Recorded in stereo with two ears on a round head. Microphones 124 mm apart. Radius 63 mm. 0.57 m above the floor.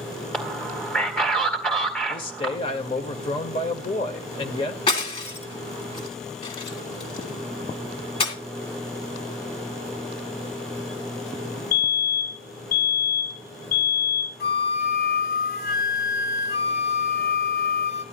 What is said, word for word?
Make short approach. This day I am overthrown by a boy, and yet...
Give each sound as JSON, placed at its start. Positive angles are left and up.
{"t": 0.3, "sound": "a man speaking", "side_deg": 5, "distance_m": 1.7}
{"t": 2.1, "sound": "a man speaking", "side_deg": 40, "distance_m": 1.8}
{"t": 4.9, "sound": "breaking glass", "side_deg": 35, "distance_m": 3.0}
{"t": 11.7, "sound": "a fire alarm", "side_deg": 65, "distance_m": 7.5}
{"t": 14.4, "sound": "a flute", "side_deg": 80, "distance_m": 1.7}